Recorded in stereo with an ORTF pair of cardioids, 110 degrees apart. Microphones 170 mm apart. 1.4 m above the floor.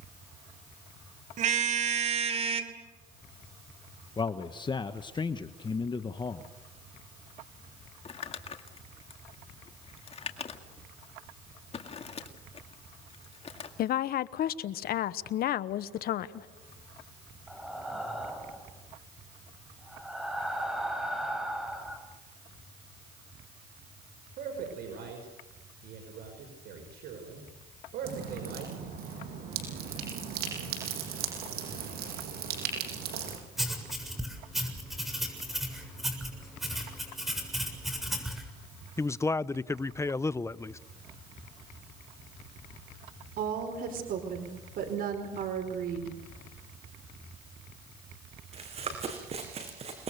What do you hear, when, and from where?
1.4 s a car horn: 50° right, 3 m; by 2.7 s 35° right, 2.5 m
4.2 s a man speaking: 25° left, 1.1 m
8.1 s crumpling: 35° left, 2 m
13.8 s a woman speaking: 70° left, 1.1 m
17.5 s breathing: 5° right, 6 m
24.4 s a man speaking: 70° right, 6 m
28.1 s dripping: 65° right, 8.5 m
33.6 s writing: straight ahead, 7 m
39.0 s a man speaking: 15° left, 0.6 m
43.4 s a woman speaking: 60° right, 4.5 m
48.5 s running footsteps: 40° right, 5.5 m